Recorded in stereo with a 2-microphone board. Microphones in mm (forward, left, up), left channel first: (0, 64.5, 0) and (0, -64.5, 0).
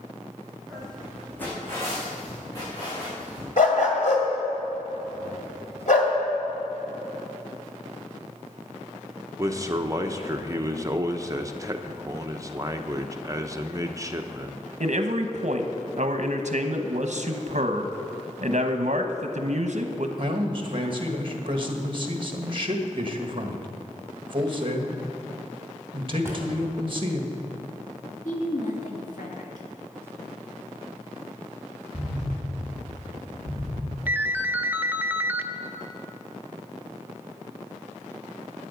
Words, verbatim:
With Sir Leicester, he was always as technical in his language as a midshipman. In every point, our entertainment was superb, and I remarked that the music would... I almost fancied I should presently see some ship issue from it, full sail, and take to the open sea. We knew nothing, Frederick.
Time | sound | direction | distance
0.7 | footsteps | centre (ahead or behind) | 3 m
3.6 | a dog barking | 65° left (ahead or behind) | 1.9 m
9.4 | a man speaking | 25° right (ahead or behind) | 0.8 m
14.8 | a man speaking | 60° right (ahead or behind) | 1.1 m
20.2 | a man speaking | 40° right (ahead or behind) | 1.6 m
26.2 | a drawer | 20° right (ahead or behind) | 2 m
28.2 | a woman speaking | 70° left (ahead or behind) | 2.5 m
31.9 | an explosion | 5° left (ahead or behind) | 3.5 m
34.1 | a ringtone | 15° right (ahead or behind) | 0.5 m